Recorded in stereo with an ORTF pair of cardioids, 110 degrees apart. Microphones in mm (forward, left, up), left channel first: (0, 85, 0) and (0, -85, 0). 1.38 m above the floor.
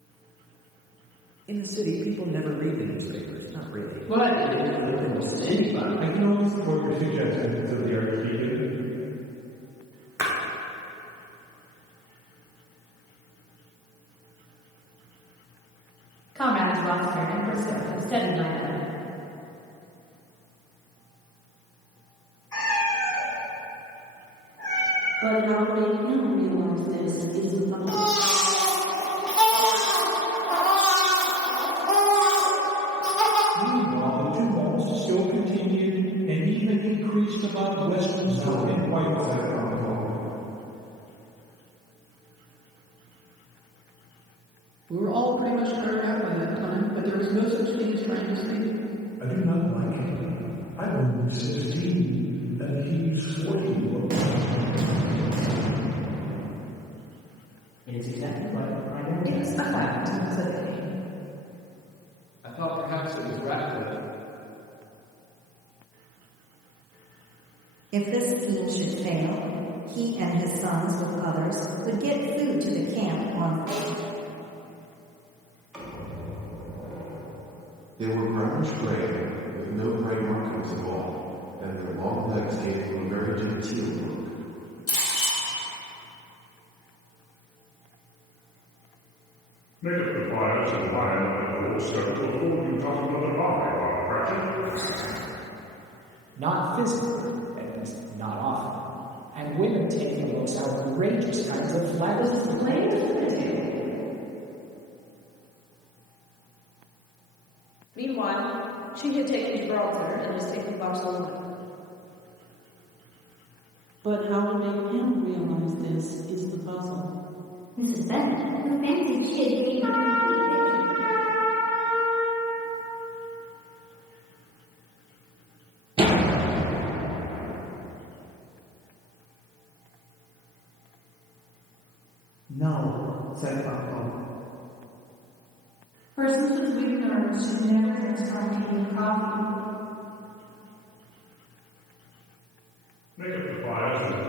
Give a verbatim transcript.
In the city, people never read the newspapers. Not really. Well, I didn't in the city, but I can only support your suggestions of the Archdeacon. Comrades Roxford and Bristow have said enough. But how they can realize this is not. Meanwhile, the tumults still continued and even increased about Westminster and Whiteside. We were all pretty much tired out by that time, but there was no such thing as trying to sleep. I do not like it. I was sixteen, and he's forty. It's exactly what I know. It's a fact. I thought perhaps it was Radcliffe. If this scheme should fail, he and his sons with others would get food to the camp on foot. They were brownish gray, with no gray markings at all, and their long legs gave them a very genteel look. Make up the fire to the lion and the horse go to a full you got another lie, Cratchit. Not physically, and not often. And women take the most outrageous kinds of flags. Meanwhile, she had taken Gibraltar and was taking Barcelona. But how to make him realize this is the puzzle. Missus Bennet, who fancied she had gained No, said Papa. Persons with weak nerves should never drink strong tea and coffee. Make up the fire to the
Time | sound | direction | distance
1.5 | a man speaking | 15° right | 0.6 m
4.1 | a woman speaking | 30° left | 1.1 m
6.0 | a man speaking | 70° right | 0.6 m
10.2 | a splash | 15° right | 0.7 m
16.4 | a woman speaking | 5° left | 1.6 m
22.5 | a cat meowing | 20° left | 1.9 m
25.2 | a woman speaking | 65° right | 1.1 m
27.9 | a baby crying | 5° left | 0.9 m
33.5 | a man speaking | 40° right | 0.7 m
38.2 | a man speaking | 25° left | 1.5 m
44.9 | a man speaking | 30° right | 0.6 m
49.2 | a man speaking | 15° left | 1.7 m
54.1 | an explosion | 55° right | 0.8 m
57.9 | a man speaking | 55° left | 1.4 m
59.2 | a woman speaking | 20° left | 0.7 m
62.4 | a man speaking | 65° left | 0.9 m
67.9 | a woman speaking | 60° right | 0.6 m
73.7 | a snare drum | 70° right | 1.0 m
75.7 | a squeak | straight ahead | 1.1 m
78.0 | a man speaking | 35° right | 0.7 m
84.9 | a clink | 25° left | 1.9 m
89.8 | a man speaking | 60° left | 1.0 m
94.6 | whispering | 25° left | 1.1 m
96.4 | a man speaking | 45° right | 0.7 m
102.1 | a woman speaking | 65° right | 1.2 m
108.0 | a woman speaking | 60° left | 0.7 m
114.0 | a woman speaking | 40° right | 0.6 m
117.8 | a woman speaking | 10° left | 1.1 m
119.8 | a trumpet | 5° left | 1.2 m
126.0 | a door slam | 30° right | 1.1 m
132.5 | a man speaking | 25° left | 0.6 m
136.2 | a woman speaking | 30° left | 1.7 m
143.2 | a man speaking | 60° left | 1.4 m